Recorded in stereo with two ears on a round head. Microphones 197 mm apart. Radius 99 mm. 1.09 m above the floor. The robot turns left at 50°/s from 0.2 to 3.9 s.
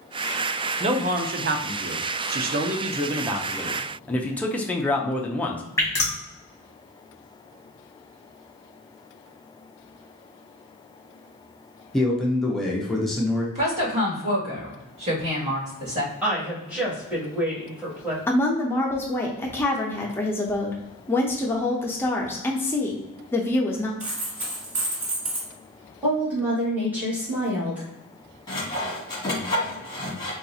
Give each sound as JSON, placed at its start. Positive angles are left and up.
{"t": 0.8, "sound": "a man speaking", "azimuth_deg": -35, "distance_m": 0.5}
{"t": 5.8, "sound": "dripping", "side_deg": 15, "distance_m": 1.7}
{"t": 11.9, "sound": "a man speaking", "side_deg": 0, "distance_m": 0.7}
{"t": 13.6, "sound": "a woman speaking", "side_deg": -35, "distance_m": 1.8}
{"t": 16.2, "sound": "a woman speaking", "side_deg": -5, "distance_m": 2.0}
{"t": 18.3, "sound": "a woman speaking", "side_deg": 10, "distance_m": 0.6}
{"t": 24.0, "sound": "a dropped coin", "side_deg": -35, "distance_m": 1.4}
{"t": 26.0, "sound": "a woman speaking", "side_deg": -10, "distance_m": 1.5}
{"t": 28.5, "sound": "sawing", "side_deg": 20, "distance_m": 1.7}